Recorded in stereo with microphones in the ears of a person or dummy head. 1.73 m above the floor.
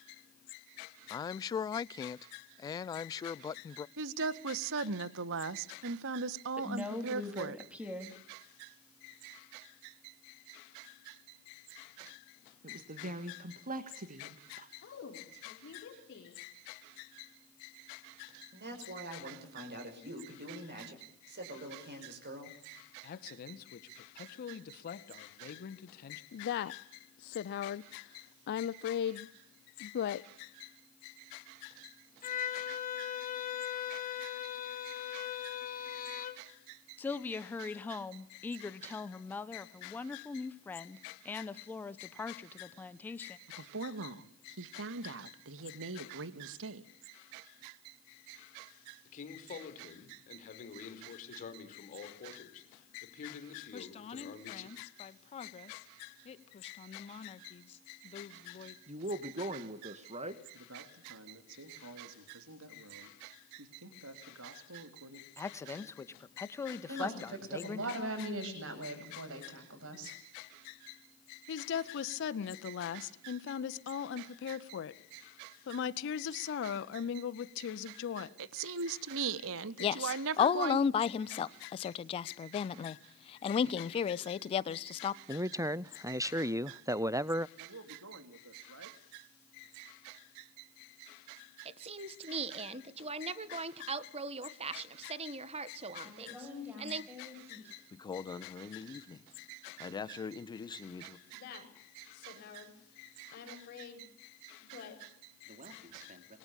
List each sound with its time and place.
1.1 s a man speaking: 20° left (ahead or behind), 0.5 m
4.0 s a woman speaking: 65° right (ahead or behind), 1.4 m
6.6 s a woman speaking: 10° right (ahead or behind), 4 m
12.6 s a woman speaking: 40° right (ahead or behind), 1.6 m
14.8 s a woman speaking: 60° left (ahead or behind), 5.5 m
18.5 s a man speaking: 50° right (ahead or behind), 6 m
23.0 s a man speaking: 50° left (ahead or behind), 1.8 m
26.3 s a woman speaking: 60° left (ahead or behind), 1.0 m
32.2 s a violin: 45° left (ahead or behind), 2 m
37.0 s a woman speaking: 10° left (ahead or behind), 1.1 m
43.5 s a woman speaking: 65° right (ahead or behind), 1.7 m
49.0 s a man speaking: 40° left (ahead or behind), 4.5 m
53.7 s a woman speaking: 35° left (ahead or behind), 1.9 m
58.9 s a man speaking: 30° right (ahead or behind), 2.0 m
60.5 s a man speaking: 80° right, 3.5 m
65.4 s a man speaking: 20° left (ahead or behind), 1.5 m
66.9 s a woman speaking: 70° right (ahead or behind), 8 m
71.5 s a woman speaking: 65° left (ahead or behind), 1.8 m
78.4 s a woman speaking: 65° right (ahead or behind), 1.1 m
79.8 s a woman speaking: 30° left (ahead or behind), 1.0 m
85.3 s a man speaking: 15° right (ahead or behind), 0.6 m
87.6 s a man speaking: 85° right, 3.5 m
91.7 s a woman speaking: 35° right (ahead or behind), 1.7 m
96.0 s a woman speaking: 15° right (ahead or behind), 8.5 m
97.9 s a man speaking: 20° left (ahead or behind), 1.5 m
101.3 s a woman speaking: 55° left (ahead or behind), 9.5 m
105.5 s a man speaking: 45° right (ahead or behind), 4 m